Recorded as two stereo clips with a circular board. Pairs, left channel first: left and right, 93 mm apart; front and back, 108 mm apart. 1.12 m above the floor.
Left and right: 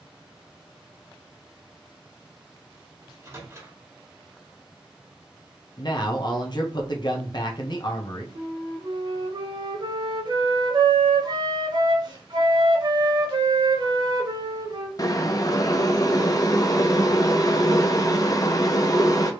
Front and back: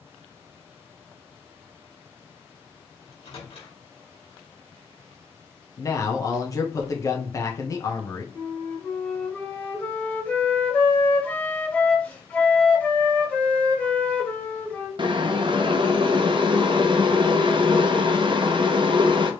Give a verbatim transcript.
Now, Ollinger put the gun back in the armory.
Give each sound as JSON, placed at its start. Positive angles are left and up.
{"t": 3.0, "sound": "a microwave", "azimuth_deg": -30, "distance_m": 2.0}
{"t": 5.8, "sound": "a man speaking", "azimuth_deg": 55, "distance_m": 1.1}
{"t": 8.3, "sound": "a flute", "azimuth_deg": -75, "distance_m": 1.3}
{"t": 15.0, "sound": "boiling", "azimuth_deg": 140, "distance_m": 0.7}